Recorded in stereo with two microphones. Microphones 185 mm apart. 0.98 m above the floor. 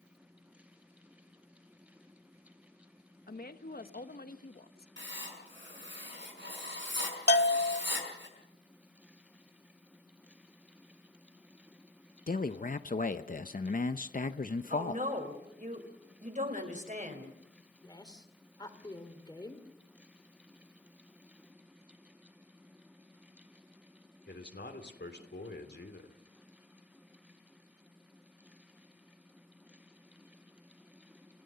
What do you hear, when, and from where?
3.3 s a woman speaking: 55° left (ahead or behind), 1.2 m
5.0 s writing: 80° right, 6.5 m
7.3 s a bell: 65° left (ahead or behind), 1.7 m
12.3 s a man speaking: 45° left (ahead or behind), 0.7 m
14.7 s a woman speaking: 45° right (ahead or behind), 5 m
17.8 s a woman speaking: 20° left (ahead or behind), 3 m
24.3 s a man speaking: 70° left (ahead or behind), 3 m